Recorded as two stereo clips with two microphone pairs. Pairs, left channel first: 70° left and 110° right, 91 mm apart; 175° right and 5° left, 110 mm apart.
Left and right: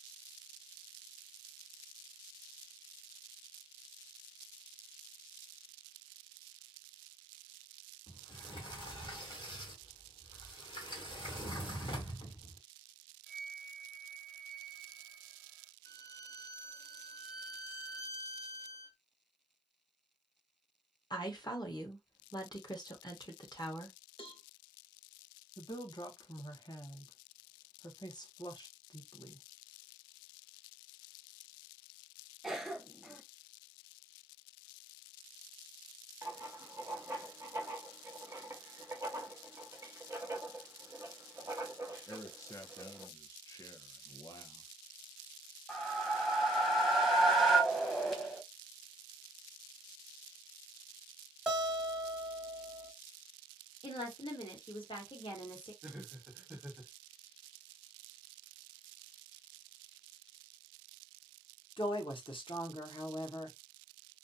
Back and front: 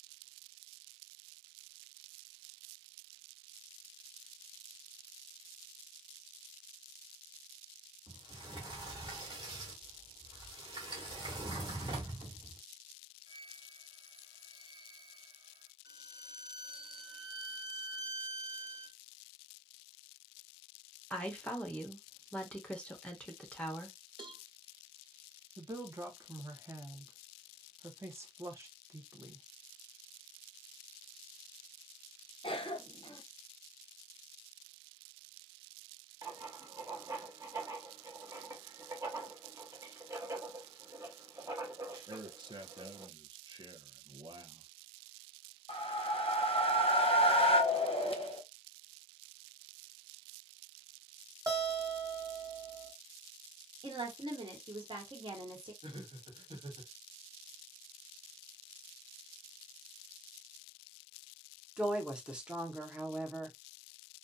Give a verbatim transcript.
I follow you. Monte Cristo entered the tower. The bill dropped from her hand. Her face flushed deeply. Eric sat down in his chair and laughed. In less than a minute, he was back again in a sick... Joy was the stronger, however.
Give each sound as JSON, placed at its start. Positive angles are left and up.
{"t": 8.1, "sound": "a sliding door", "azimuth_deg": 45, "distance_m": 1.3}
{"t": 13.3, "sound": "a flute", "azimuth_deg": -20, "distance_m": 1.0}
{"t": 15.8, "sound": "a violin", "azimuth_deg": 35, "distance_m": 0.6}
{"t": 21.1, "sound": "a woman speaking", "azimuth_deg": 105, "distance_m": 0.7}
{"t": 24.2, "sound": "a cowbell", "azimuth_deg": 50, "distance_m": 0.5}
{"t": 25.6, "sound": "a woman speaking", "azimuth_deg": 60, "distance_m": 0.7}
{"t": 32.4, "sound": "a cough", "azimuth_deg": 165, "distance_m": 0.5}
{"t": 36.2, "sound": "writing", "azimuth_deg": -55, "distance_m": 0.8}
{"t": 42.1, "sound": "a man speaking", "azimuth_deg": 25, "distance_m": 0.7}
{"t": 45.7, "sound": "a whoosh", "azimuth_deg": 155, "distance_m": 0.6}
{"t": 51.5, "sound": "a guitar", "azimuth_deg": -35, "distance_m": 1.2}
{"t": 53.8, "sound": "a woman speaking", "azimuth_deg": 45, "distance_m": 1.3}
{"t": 55.8, "sound": "laughter", "azimuth_deg": -25, "distance_m": 1.3}
{"t": 61.8, "sound": "a woman speaking", "azimuth_deg": 85, "distance_m": 0.9}